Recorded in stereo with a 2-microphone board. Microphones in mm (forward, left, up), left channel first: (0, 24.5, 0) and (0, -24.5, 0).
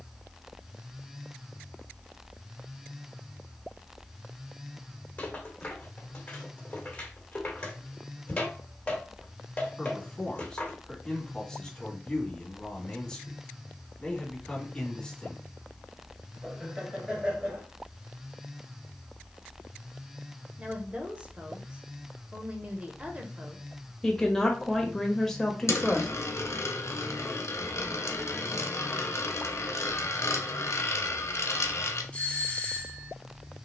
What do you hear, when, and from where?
5.2 s a rattle: 25° left (ahead or behind), 1.3 m
9.8 s a man speaking: 10° left (ahead or behind), 2.5 m
16.4 s laughter: 25° right (ahead or behind), 1.7 m
20.6 s a woman speaking: 30° right (ahead or behind), 1.0 m
24.0 s a woman speaking: 5° left (ahead or behind), 1.1 m
25.7 s a dropped coin: 75° left (ahead or behind), 0.9 m
32.1 s a doorbell: 25° left (ahead or behind), 2.0 m